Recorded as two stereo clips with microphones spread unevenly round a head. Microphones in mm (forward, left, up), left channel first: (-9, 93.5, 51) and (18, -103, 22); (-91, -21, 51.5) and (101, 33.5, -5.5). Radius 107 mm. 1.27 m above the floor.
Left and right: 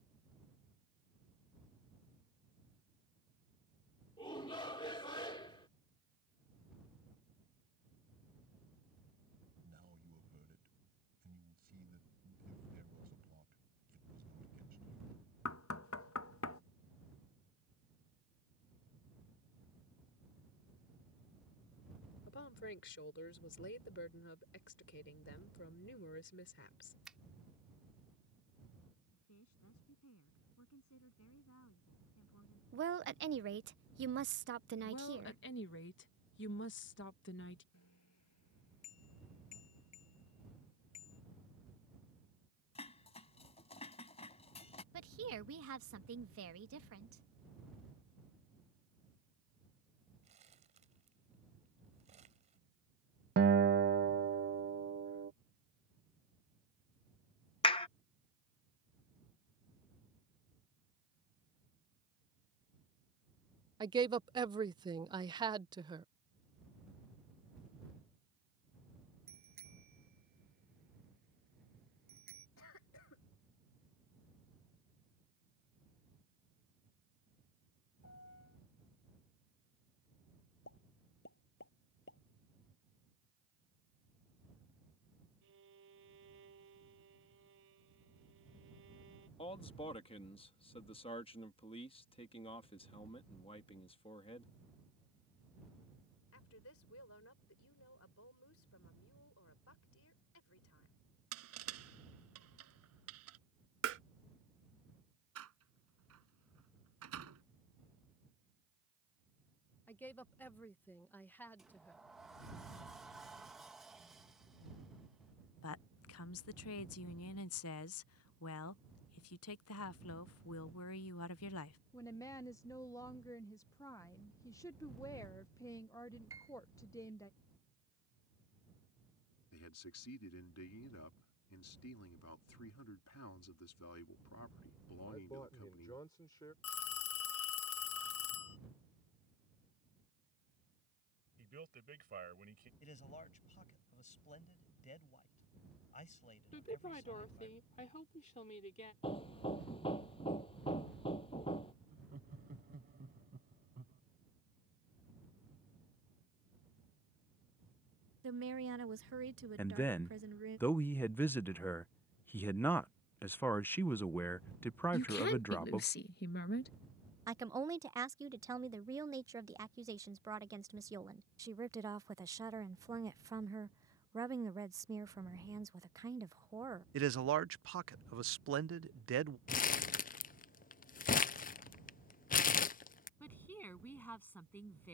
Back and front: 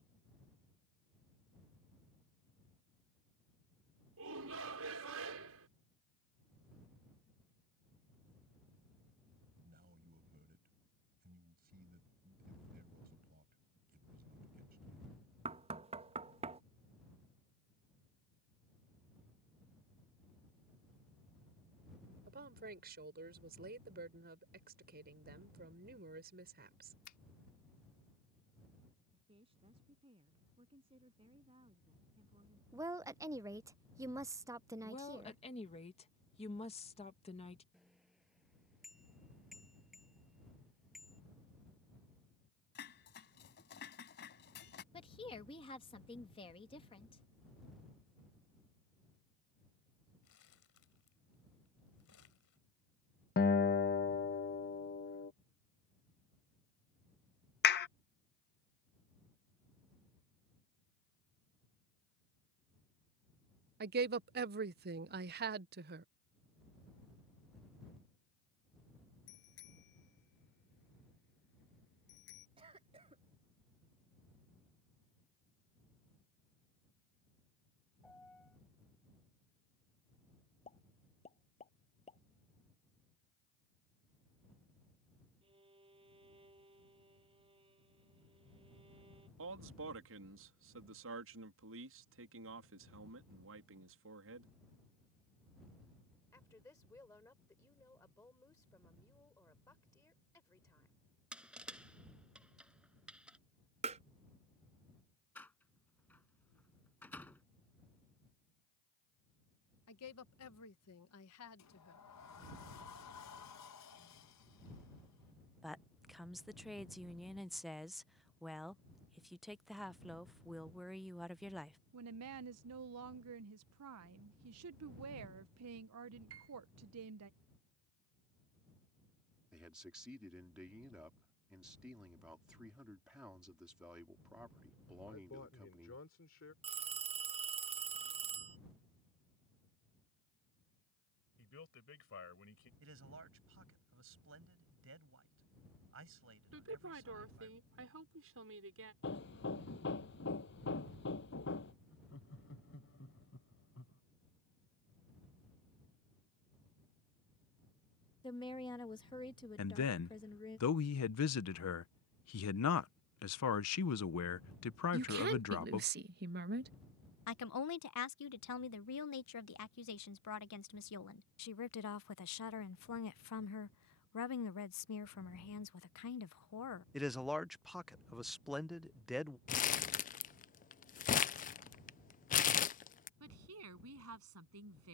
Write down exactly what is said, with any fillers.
Now you have heard it, and you will see that if there was a plot, it was not against you. Upon Frank's shoulders was laid the burden of extricating them from numerous mishaps. Fish thus prepared were considered very valuable and for him. Well, at any rate, you must stop the night well, here. Well, at any rate, you must stop the night. But here we have something very different. I gave up everything I had to her. Odds bodikins, said the sergeant of police, taking off his helmet and wiping his forehead. After this, we'll learn up that you know a bull moose from a mule or a buck deer every time. I gave up everything I had to her. But comes the trades union and says, well, if you take the half-loaf, we'll worry you out of your life. When a man is no longer in his prime, he should beware of paying ardent court to Dame Di- They had succeeded in digging it up and stealing about three hundred pounds of this valuable property belonging to the company. Johnson share. He built the big fire when he came. It is a large pocket of a splendid dead white. Isolated. Goodbye, Dorothy. By... I hope we shall meet again. So Mariana was hurried to a and dark then, prison room. Though he had visited her, he had not, as far as she was aware, deprived you her of a drop be Lucy, of. He murmured. I come only to ask you to tell me the real nature of the accusations brought against Miss Yoland. She ripped it off with a shudder and flung it from her, rubbing the red smear from her hands with a kind of horror. It is a large pocket of a splendid dead... But here we have something very...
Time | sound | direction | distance
4.2 | a shout | 30° left | ?
9.6 | a man speaking | 35° right | ?
15.4 | knocking | 85° left | ?
22.3 | a woman speaking | 65° left | ?
27.1 | a finger snap | 170° right | ?
29.1 | a woman speaking | 80° left | ?
32.7 | a woman speaking | 55° right | ?
34.8 | a woman speaking | 130° left | ?
37.7 | a bicycle bell | 105° left | ?
42.8 | dishes clattering | 160° left | ?
44.9 | a woman speaking | 100° right | ?
50.2 | crumpling | 140° right | ?
53.4 | a guitar | 125° right | ?
57.6 | a clap | 160° left | ?
63.8 | a woman speaking | 15° right | ?
69.3 | a bicycle bell | 125° right | ?
72.6 | a cough | 80° left | ?
78.0 | a piano | 115° left | ?
80.7 | a pop | 135° left | ?
85.4 | a violin | 55° right | ?
89.4 | a man speaking | 35° left | ?
96.3 | a woman speaking | 120° left | ?
101.3 | crushing | 70° right | ?
103.8 | tapping | 50° right | ?
105.3 | a door slam | 85° right | ?
109.9 | a woman speaking | straight behind | ?
111.6 | a sliding door | 170° right | ?
115.6 | a woman speaking | 100° left | ?
121.9 | a woman speaking | 25° left | ?
126.3 | a piano | 5° right | ?
129.5 | a man speaking | 100° left | ?
135.1 | a man speaking | 170° left | ?
136.6 | a phone ringing | 80° left | ?
141.4 | a man speaking | 135° right | ?
142.8 | a man speaking | 45° left | ?
146.5 | a woman speaking | 40° left | ?
149.0 | hammering | 160° left | ?
151.9 | laughter | 130° right | ?
158.2 | a woman speaking | 95° right | ?
159.6 | a man speaking | straight behind | ?
164.9 | a woman speaking | 55° left | ?
167.3 | a woman speaking | 155° right | ?
171.4 | a woman speaking | 155° right | ?
176.9 | a man speaking | 70° right | ?
179.5 | crumpling | 140° left | ?
183.2 | a woman speaking | 15° left | ?